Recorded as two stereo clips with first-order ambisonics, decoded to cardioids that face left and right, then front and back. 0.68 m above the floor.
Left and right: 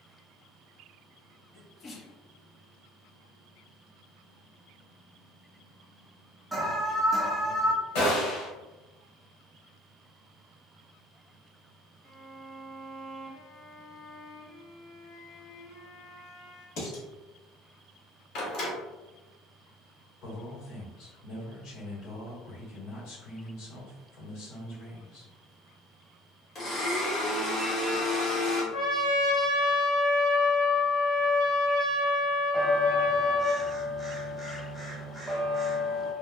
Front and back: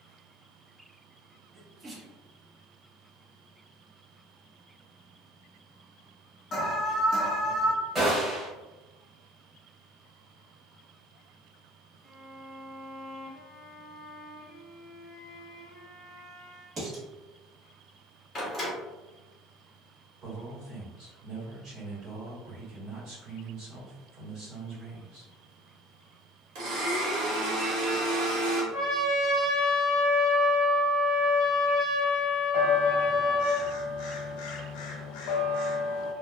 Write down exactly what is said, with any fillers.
Chain a dog where he cannot screen himself from the sun's rays.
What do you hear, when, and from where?
1.5 s a sneeze: 125° left, 0.6 m
6.5 s an alarm: 5° right, 1.1 m
8.0 s a gunshot: 100° left, 1.6 m
12.0 s a violin: 105° left, 1.7 m
16.8 s dishes clattering: 120° left, 1.5 m
18.4 s a door slam: 70° left, 1.1 m
20.2 s a man speaking: 125° left, 1.9 m
26.6 s a blender: 155° left, 1.4 m
28.7 s a trumpet: 95° left, 1.3 m
32.5 s a bell: 10° right, 0.6 m